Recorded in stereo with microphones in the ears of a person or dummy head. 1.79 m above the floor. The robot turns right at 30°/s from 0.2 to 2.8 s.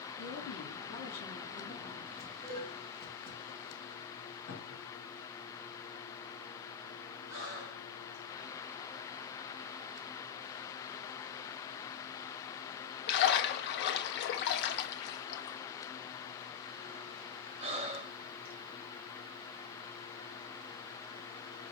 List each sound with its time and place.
0.2 s a woman speaking: 70° left, 2 m; by 2.1 s 130° left, 2 m
2.2 s dishes clattering: 35° right (ahead or behind), 1.8 m; by 3.4 s 50° right (ahead or behind), 1.8 m
4.5 s a cupboard door: 45° left (ahead or behind), 2.5 m
7.3 s breathing: 80° right, 2 m
13.1 s a splash: 60° left (ahead or behind), 0.8 m
17.6 s breathing: 30° right (ahead or behind), 0.8 m